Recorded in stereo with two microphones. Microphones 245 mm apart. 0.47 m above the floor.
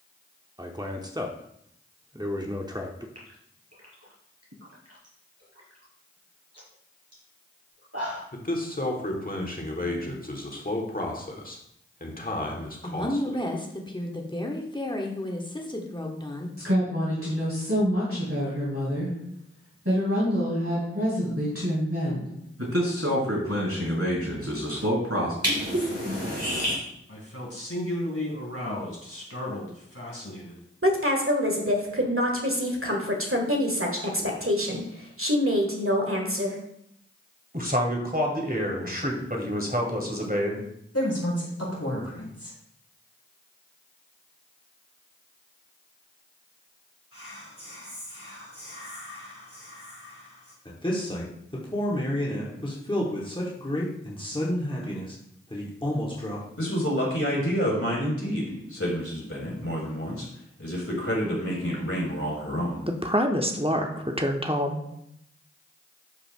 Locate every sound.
0.6 s a man speaking: 15° right (ahead or behind), 0.7 m
3.1 s a gasp: 85° right, 3 m
8.3 s a man speaking: 35° left (ahead or behind), 1.5 m
12.8 s a woman speaking: 20° left (ahead or behind), 1.1 m
16.6 s a woman speaking: 70° right (ahead or behind), 3 m
22.6 s a man speaking: 65° right (ahead or behind), 4.5 m
25.4 s crushing: 75° right (ahead or behind), 4.5 m
27.1 s a man speaking: 65° left (ahead or behind), 3 m
30.8 s a woman speaking: 60° right (ahead or behind), 1.5 m
37.5 s a man speaking: 35° right (ahead or behind), 1.8 m
40.9 s a woman speaking: 80° left, 4.5 m
47.1 s whispering: 65° left (ahead or behind), 4.5 m
50.6 s a man speaking: 20° left (ahead or behind), 1.3 m
56.6 s a man speaking: 65° left (ahead or behind), 3 m
62.9 s a woman speaking: 25° right (ahead or behind), 0.8 m